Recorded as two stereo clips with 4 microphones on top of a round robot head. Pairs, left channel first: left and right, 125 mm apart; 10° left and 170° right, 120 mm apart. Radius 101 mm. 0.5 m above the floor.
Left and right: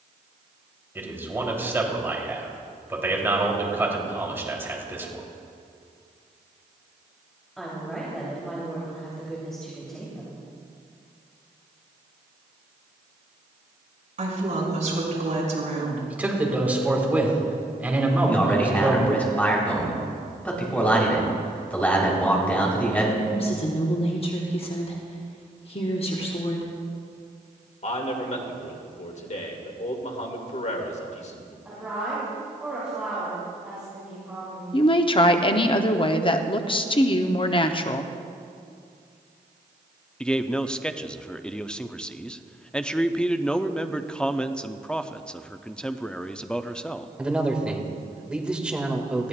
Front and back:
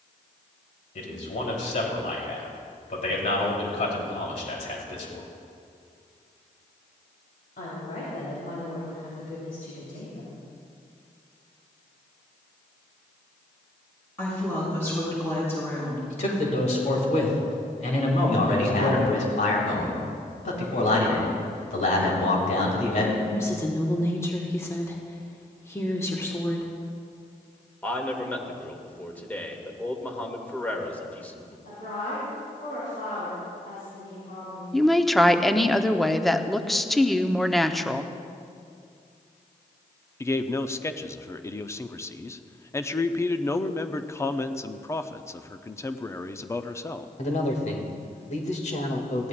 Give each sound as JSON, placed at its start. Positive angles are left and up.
{"t": 0.9, "sound": "a man speaking", "azimuth_deg": -20, "distance_m": 3.0}
{"t": 7.6, "sound": "a woman speaking", "azimuth_deg": 0, "distance_m": 3.0}
{"t": 14.2, "sound": "a woman speaking", "azimuth_deg": -65, "distance_m": 5.5}
{"t": 16.1, "sound": "a man speaking", "azimuth_deg": -15, "distance_m": 3.5}
{"t": 18.3, "sound": "a man speaking", "azimuth_deg": 10, "distance_m": 4.0}
{"t": 23.2, "sound": "a woman speaking", "azimuth_deg": 70, "distance_m": 1.5}
{"t": 27.8, "sound": "a man speaking", "azimuth_deg": 85, "distance_m": 2.0}
{"t": 31.6, "sound": "a woman speaking", "azimuth_deg": -10, "distance_m": 5.5}
{"t": 34.7, "sound": "a woman speaking", "azimuth_deg": 95, "distance_m": 0.9}
{"t": 40.2, "sound": "a man speaking", "azimuth_deg": 15, "distance_m": 0.7}
{"t": 47.2, "sound": "a man speaking", "azimuth_deg": -10, "distance_m": 2.0}